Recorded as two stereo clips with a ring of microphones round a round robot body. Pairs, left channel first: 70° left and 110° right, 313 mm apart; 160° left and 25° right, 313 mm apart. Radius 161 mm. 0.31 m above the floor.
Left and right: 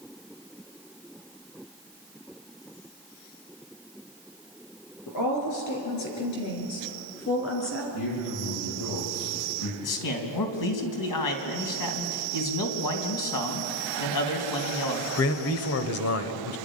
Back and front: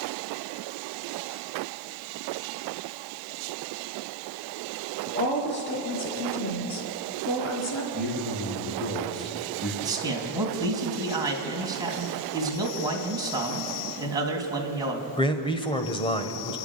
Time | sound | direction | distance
5.1 | a woman speaking | 100° left | 5.5 m
7.9 | a man speaking | 70° left | 9.5 m
9.8 | a man speaking | 55° left | 3.5 m
15.2 | a man speaking | 90° left | 1.5 m